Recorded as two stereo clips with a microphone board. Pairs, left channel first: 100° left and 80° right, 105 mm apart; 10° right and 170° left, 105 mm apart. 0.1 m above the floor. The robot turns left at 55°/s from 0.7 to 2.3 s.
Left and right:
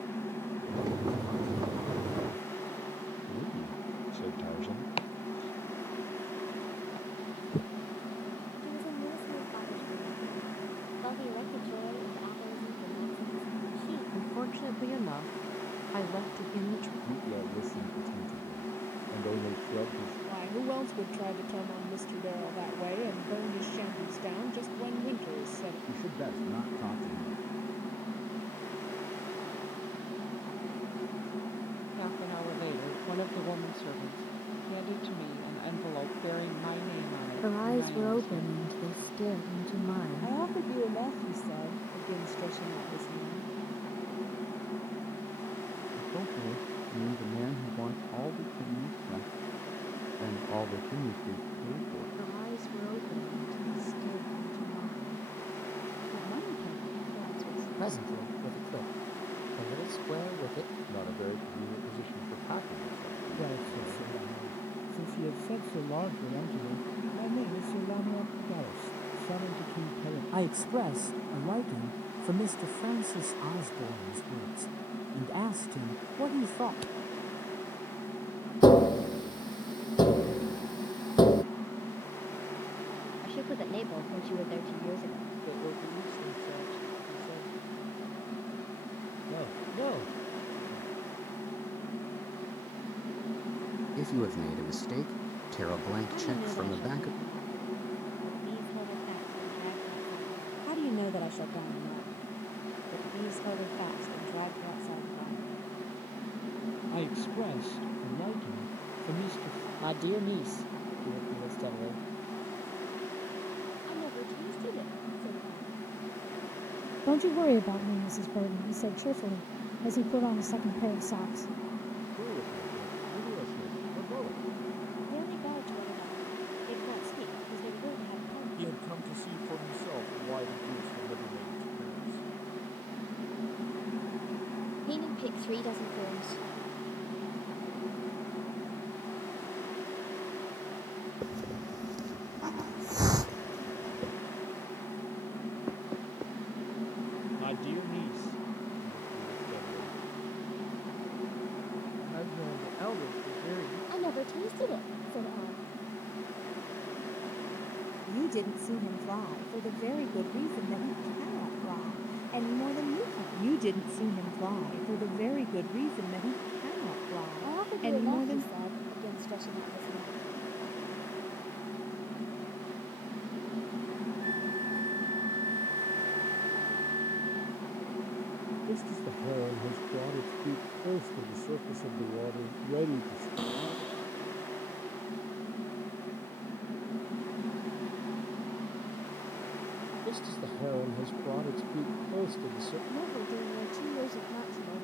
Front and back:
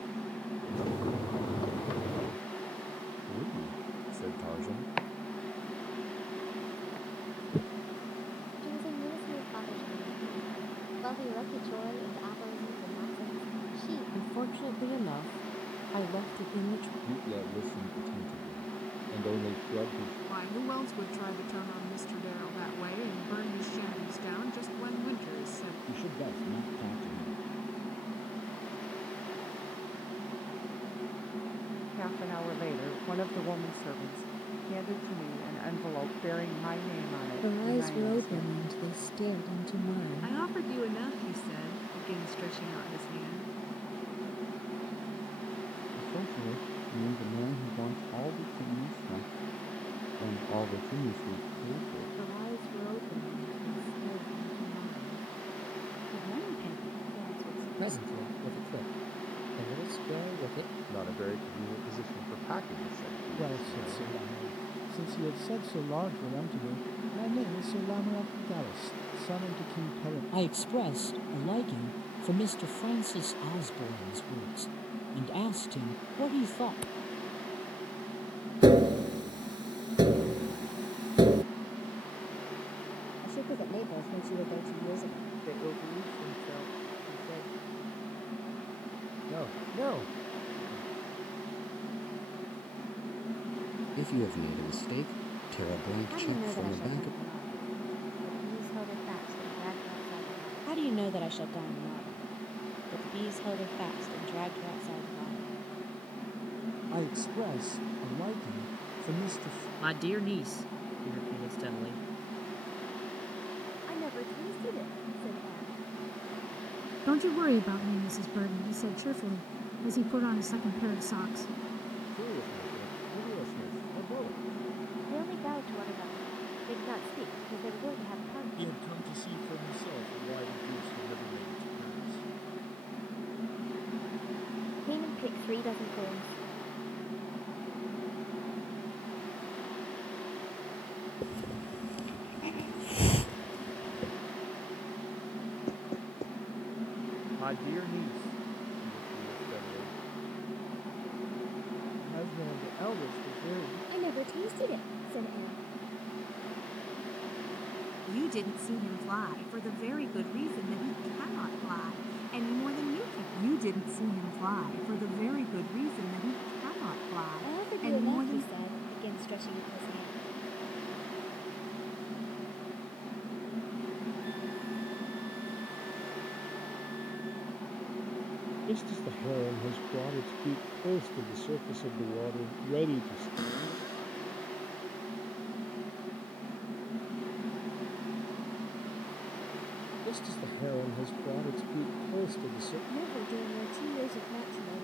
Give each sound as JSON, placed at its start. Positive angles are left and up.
{"t": 3.3, "sound": "a man speaking", "azimuth_deg": 100}
{"t": 5.0, "sound": "chopping", "azimuth_deg": 70}
{"t": 8.6, "sound": "a woman speaking", "azimuth_deg": 70}
{"t": 14.1, "sound": "a woman speaking", "azimuth_deg": 30}
{"t": 17.1, "sound": "a man speaking", "azimuth_deg": 95}
{"t": 20.3, "sound": "a woman speaking", "azimuth_deg": -40}
{"t": 25.9, "sound": "a man speaking", "azimuth_deg": -10}
{"t": 32.0, "sound": "a woman speaking", "azimuth_deg": 60}
{"t": 37.4, "sound": "a woman speaking", "azimuth_deg": 25}
{"t": 40.2, "sound": "a woman speaking", "azimuth_deg": 65}
{"t": 46.0, "sound": "a man speaking", "azimuth_deg": 20}
{"t": 52.2, "sound": "a woman speaking", "azimuth_deg": 40}
{"t": 56.1, "sound": "a woman speaking", "azimuth_deg": 60}
{"t": 57.8, "sound": "a man speaking", "azimuth_deg": 140}
{"t": 60.9, "sound": "a man speaking", "azimuth_deg": 70}
{"t": 63.4, "sound": "a man speaking", "azimuth_deg": 80}
{"t": 70.3, "sound": "a man speaking", "azimuth_deg": -35}
{"t": 76.8, "sound": "a camera shutter", "azimuth_deg": 70}
{"t": 78.6, "sound": "tapping", "azimuth_deg": 135}
{"t": 83.2, "sound": "a woman speaking", "azimuth_deg": 15}
{"t": 85.4, "sound": "a woman speaking", "azimuth_deg": 60}
{"t": 89.3, "sound": "a man speaking", "azimuth_deg": 100}
{"t": 94.0, "sound": "a man speaking", "azimuth_deg": 10}
{"t": 96.1, "sound": "a woman speaking", "azimuth_deg": 90}
{"t": 100.7, "sound": "a woman speaking", "azimuth_deg": 75}
{"t": 106.9, "sound": "a man speaking", "azimuth_deg": 120}
{"t": 109.8, "sound": "a man speaking", "azimuth_deg": -105}
{"t": 113.9, "sound": "a woman speaking", "azimuth_deg": 60}
{"t": 117.1, "sound": "a woman speaking", "azimuth_deg": 135}
{"t": 122.1, "sound": "a man speaking", "azimuth_deg": -20}
{"t": 125.1, "sound": "a woman speaking", "azimuth_deg": 85}
{"t": 128.6, "sound": "a man speaking", "azimuth_deg": -15}
{"t": 134.9, "sound": "a woman speaking", "azimuth_deg": 60}
{"t": 141.2, "sound": "a hiss", "azimuth_deg": -30}
{"t": 145.7, "sound": "knocking", "azimuth_deg": -15}
{"t": 147.4, "sound": "a man speaking", "azimuth_deg": 105}
{"t": 152.0, "sound": "a woman speaking", "azimuth_deg": 35}
{"t": 153.9, "sound": "a woman speaking", "azimuth_deg": 140}
{"t": 158.1, "sound": "a woman speaking", "azimuth_deg": 70}
{"t": 163.3, "sound": "a woman speaking", "azimuth_deg": 180}
{"t": 167.4, "sound": "a woman speaking", "azimuth_deg": -45}
{"t": 174.2, "sound": "a flute", "azimuth_deg": -120}
{"t": 178.7, "sound": "a man speaking", "azimuth_deg": -95}
{"t": 183.4, "sound": "a cupboard door", "azimuth_deg": 25}
{"t": 190.1, "sound": "a man speaking", "azimuth_deg": -50}
{"t": 192.9, "sound": "a woman speaking", "azimuth_deg": 50}